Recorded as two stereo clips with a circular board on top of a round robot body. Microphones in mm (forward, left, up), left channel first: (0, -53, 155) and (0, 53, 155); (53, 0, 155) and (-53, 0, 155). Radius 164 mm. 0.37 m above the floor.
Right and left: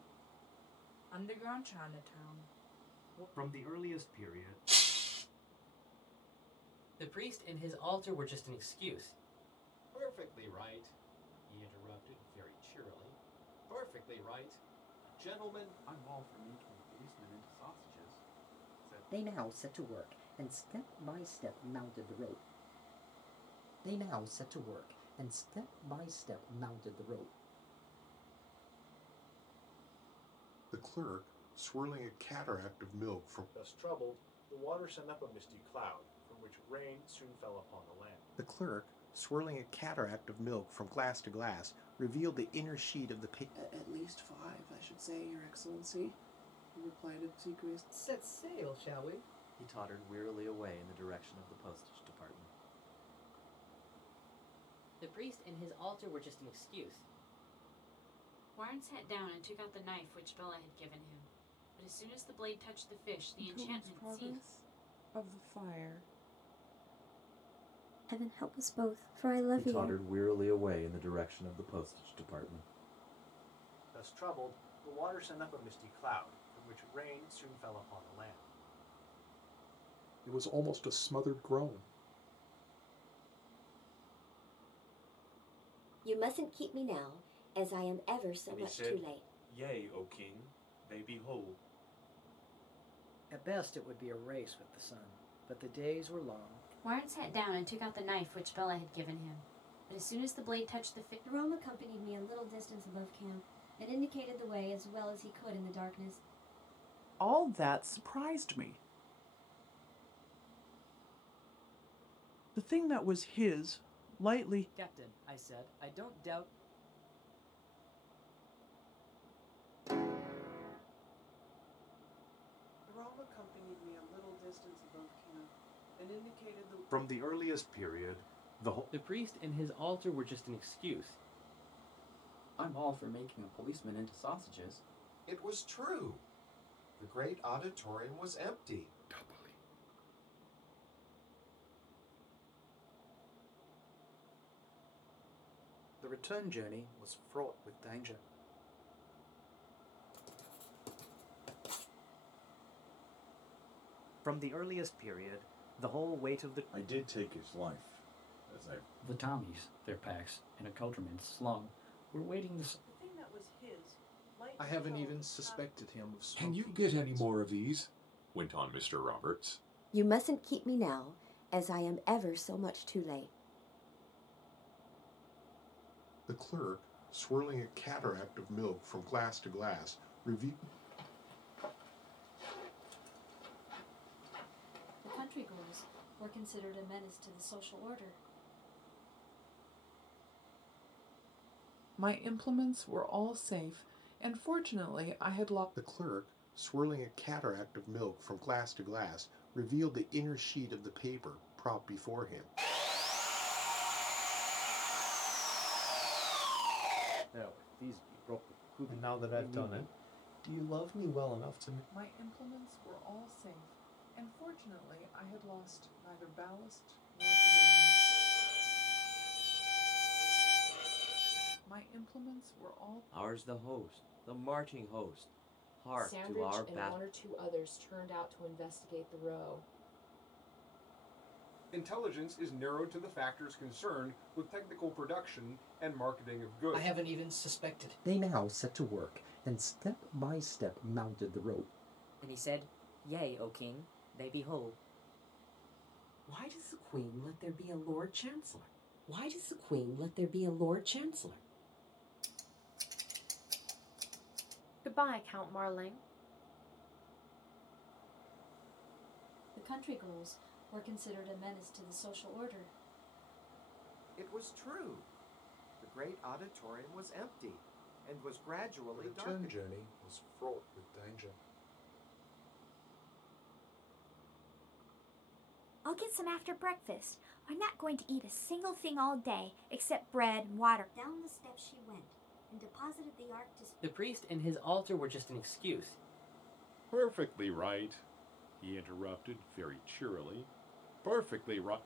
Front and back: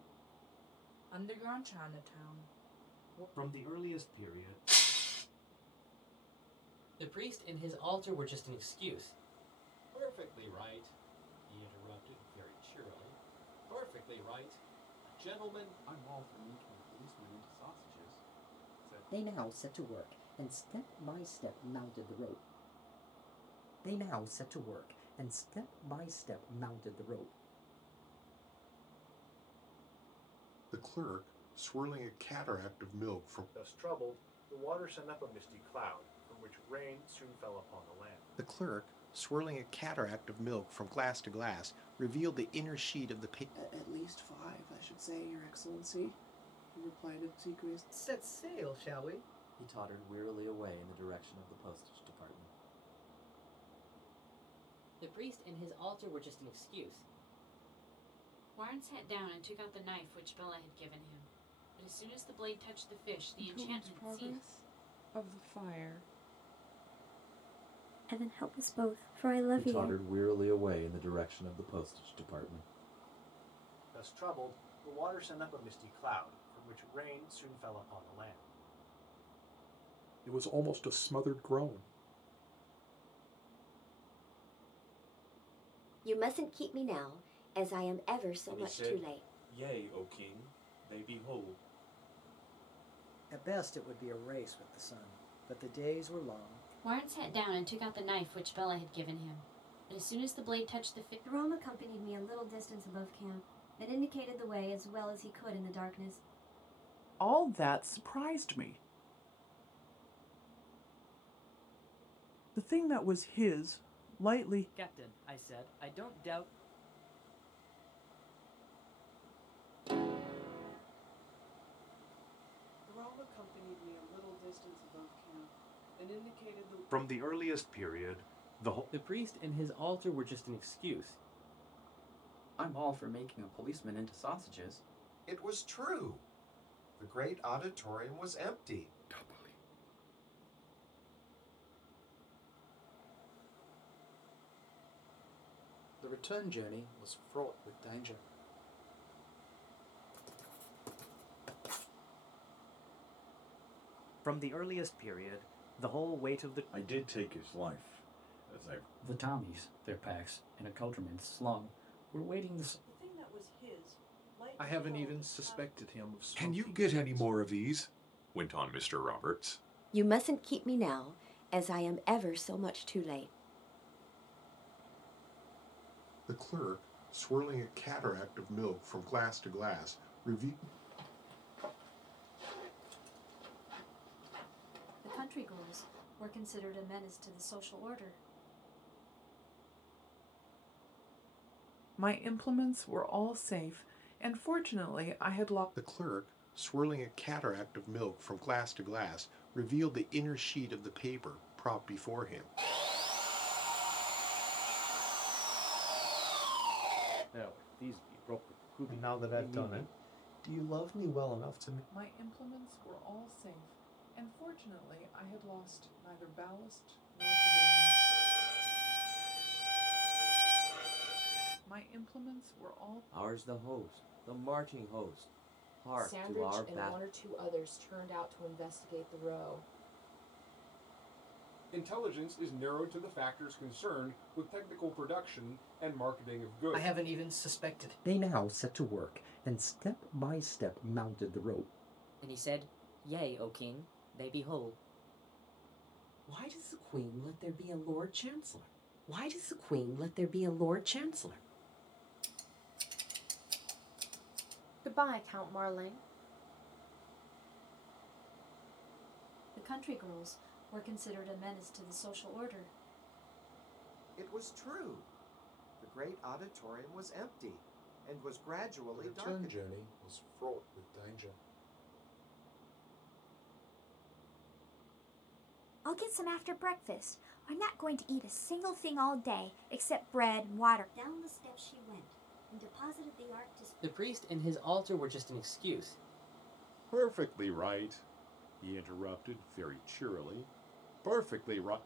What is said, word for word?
Underground Chinatown. From the earliest period. The priest and his altar were just an excuse. Perfectly right, he interrupted very cheerily. Perfectly right. Gentlemen, I'm all for making policemen into sausages. Said. They now set to work, and step by step mounted the rope. They now set to work, and step by step mounted the rope. The clerk, swirling a cataract of milk from... Thus troubled, the water sent up a misty cloud, from which rain soon fell upon the land. The clerk, swirling a cataract of milk from glass to glass, revealed the inner sheet of the paper. At least five, I should say, Your Excellency, he replied obsequiously. Set sail, shall we? He tottered wearily away in the direction of the postage department. The priest and his altar were just an excuse. Warren sat down and took out the knife which Bella had given him. But as soon as the blade touched the fish, the enchantment ceased. Of the fire. Heaven help us both, for I love you. He tottered wearily away in the direction of the postage department. Thus troubled, the water sent up a misty cloud, from which rain soon fell upon the land. It was almost a smothered groan. You mustn't keep me now, as I am ever so much said, too late. Yea, O king, they be whole. At best it would be a race with the sun, but the days were long. Warren sat down and took out the knife which Bella had given him. But as soon as the blade touched the fish... Jerome accompanied me a little distance above camp, and indicated the way as well as he could in the darkness. All that surprised me. The thing that was his, lightly... Captain, I said, I don't doubt... Jerome accompanied me a little distance above camp, and indicated the... From the earliest period, the whole... The priest and his altar were just an excuse. I'm all for making a policeman into sausages. It was true. The great auditorium was empty. Doubly. The return journey was fraught with danger. From the earliest period, the whole weight of the... I did take his life, as I... The Tommies, their packs, and accoutrements slung, were waiting the... The thing that was his... I haven't even suspected him of smoking. Can you get any more of these? Went on Mister Roberts. You mustn't keep me now, as I am ever so much too late. The clerk, swirling a cataract of milk from glass to glass, revealed... The country girls were considered a menace to the social order. My implements were all safe, and fortunately I had locked... The clerk, swirling a cataract of milk from glass to glass, revealed the inner sheet of the paper propped before him. Now, if these be broken, and now that I've done it, do you love me well enough to... My implements were all safe, and fortunately I had lost neither ballast nor provisions. My implements were all... Ours the host, the marching host. Hark Sandridge to our and bat- one or two others turned out to investigate the row. Intelligence is narrowed to the factors concerned with technical production and marketing of goods. I haven't even suspected. They now set to work, and step by step mounted the rope. And he said, Yea, O king, they be whole. Why does the queen let there be a Lord Chancellor? Why does the queen let there be a Lord Chancellor? Goodbye, Count Marling. The country girls were considered a menace to the social order. It was true. The great auditorium was empty, and was gradually darkening. The return journey was fraught with danger. I'll get some after breakfast. I'm not going to eat a single thing all day, except bread and water. Down the steps she went, and deposited the ark to... The priest and his altar were just an excuse. Perfectly right, he interrupted very cheerily. Perfectly right.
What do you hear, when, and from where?
1.1 s a woman speaking: 150° right, 2.5 m; by 3.3 s 5° left, 1.5 m
3.4 s a man speaking: 15° right, 1.4 m
4.7 s breaking glass: 75° left, 1.4 m
7.0 s a man speaking: 160° right, 2.5 m
9.9 s a man speaking: 150° right, 2.5 m
15.9 s a man speaking: 160° right, 2.5 m
19.1 s a man speaking: 10° left, 1.1 m
23.8 s a man speaking: 60° left, 1.3 m
30.7 s a man speaking: 135° left, 1.5 m
33.5 s a man speaking: 105° right, 2.0 m
38.4 s a man speaking: 90° right, 0.8 m
43.5 s a woman speaking: 45° left, 1.7 m
47.9 s a man speaking: 90° right, 2.5 m
49.6 s a man speaking: 170° right, 1.3 m
55.0 s a man speaking: 175° right, 1.4 m
58.6 s a woman speaking: 150° right, 2.5 m
63.4 s a woman speaking: 105° left, 0.9 m
68.1 s a woman speaking: 120° left, 0.9 m
69.6 s a man speaking: 155° left, 1.0 m
73.9 s a man speaking: 145° right, 2.5 m
80.3 s a man speaking: 120° left, 1.2 m
86.0 s a woman speaking: 100° left, 1.7 m
88.5 s a man speaking: 165° right, 2.5 m
93.3 s a man speaking: 25° left, 1.1 m
96.8 s a woman speaking: 150° left, 1.7 m
101.2 s a woman speaking: 105° left, 2.5 m
107.2 s a woman speaking: 50° left, 0.8 m
112.6 s a woman speaking: 15° right, 0.8 m
114.8 s a man speaking: 65° left, 1.2 m
119.9 s a piano: 145° left, 0.5 m
122.9 s a woman speaking: 150° right, 2.5 m
126.9 s a man speaking: 75° right, 1.4 m
128.9 s a man speaking: 145° left, 0.8 m
132.6 s a man speaking: 95° right, 2 m
135.3 s a man speaking: 100° left, 2.5 m
139.1 s whispering: 40° left, 1.0 m
146.0 s a man speaking: 25° left, 1.3 m
150.1 s writing: 70° right, 1.2 m
154.2 s a man speaking: 50° left, 1.0 m
156.7 s a man speaking: 110° left, 1.2 m
159.0 s a man speaking: 145° right, 1.5 m
162.9 s a woman speaking: 155° right, 2.5 m
164.6 s a man speaking: 115° right, 0.9 m
166.4 s a man speaking: 90° left, 1.1 m
169.9 s a woman speaking: 80° right, 0.9 m
176.3 s a man speaking: 130° right, 1.6 m
180.6 s a zipper: 135° right, 1.6 m
185.0 s a woman speaking: 120° left, 2 m
192.0 s a woman speaking: 65° left, 1.1 m
195.8 s a man speaking: 95° left, 1.0 m
202.6 s sawing: straight behind, 1.1 m
207.3 s a man speaking: 65° left, 0.8 m
208.9 s a man speaking: 50° right, 1.3 m
211.9 s a woman speaking: 40° right, 1.3 m
217.2 s a violin: 80° right, 1.4 m
221.7 s a woman speaking: 105° right, 1.4 m
223.1 s a man speaking: 170° right, 0.9 m
226.0 s a woman speaking: 135° right, 2.0 m
231.7 s a man speaking: 175° right, 2 m
236.7 s a man speaking: 110° left, 2 m
238.1 s a man speaking: 60° left, 1.0 m
242.2 s a man speaking: 140° left, 1.1 m
246.3 s a woman speaking: 160° right, 2.5 m
249.1 s a woman speaking: 100° left, 1.3 m
252.2 s scissors: 140° left, 0.7 m
254.8 s a woman speaking: 150° right, 1.3 m
259.6 s a woman speaking: 120° left, 2 m
264.2 s a man speaking: 145° left, 1.3 m
268.9 s a man speaking: 150° right, 2.5 m
275.9 s a woman speaking: 40° left, 0.8 m
280.9 s a woman speaking: 155° right, 2.5 m
283.8 s a man speaking: 155° right, 1.3 m
286.9 s a man speaking: 150° left, 0.9 m